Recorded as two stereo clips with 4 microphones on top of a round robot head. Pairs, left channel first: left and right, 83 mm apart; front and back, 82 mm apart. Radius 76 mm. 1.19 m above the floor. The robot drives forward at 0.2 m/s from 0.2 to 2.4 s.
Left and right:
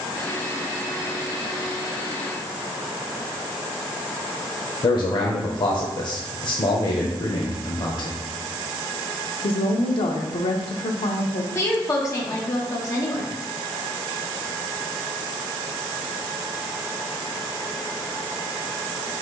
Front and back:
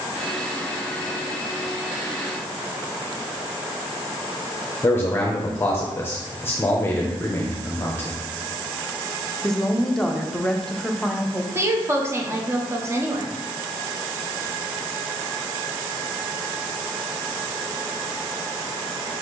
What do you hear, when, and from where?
4.8 s a man speaking: 65° left, 0.7 m
9.4 s a woman speaking: 85° left, 0.6 m
11.6 s a woman speaking: 130° left, 0.9 m